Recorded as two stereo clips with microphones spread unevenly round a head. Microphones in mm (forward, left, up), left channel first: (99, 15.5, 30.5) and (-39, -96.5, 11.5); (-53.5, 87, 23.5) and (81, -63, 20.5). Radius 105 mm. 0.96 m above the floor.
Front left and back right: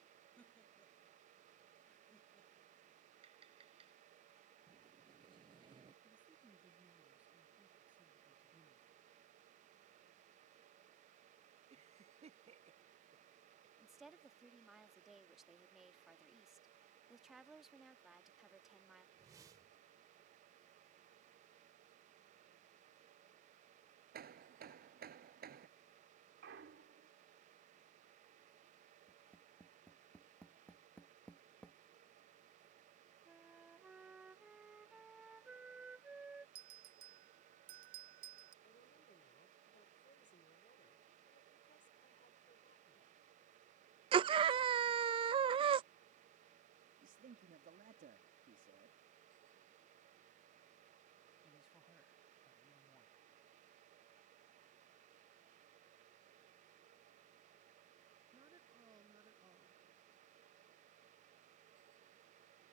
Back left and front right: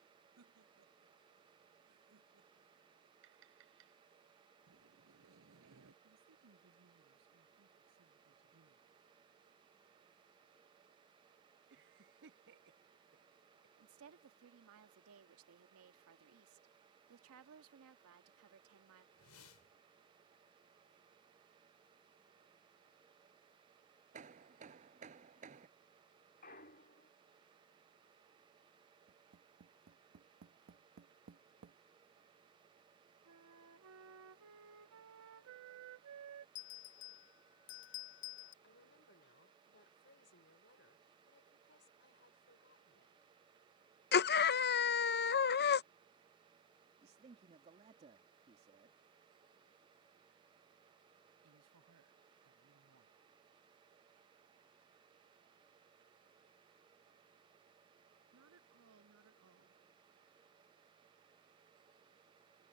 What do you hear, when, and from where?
0.4 s laughter: 45° right
3.2 s tapping: 80° right
4.7 s a sliding door: 75° right
6.0 s a woman speaking: 60° right
11.7 s a cough: 85° right
13.8 s a woman speaking: 55° right
19.1 s a whoosh: 145° left
24.1 s hammering: 105° right
26.4 s a clunk: straight behind
29.1 s tapping: 45° right
33.2 s a flute: 60° right
36.5 s a bell: 165° left
38.6 s a woman speaking: 100° left
44.1 s a scream: 165° left
47.0 s a man speaking: 105° right
51.4 s a man speaking: 55° right
58.3 s a woman speaking: 75° right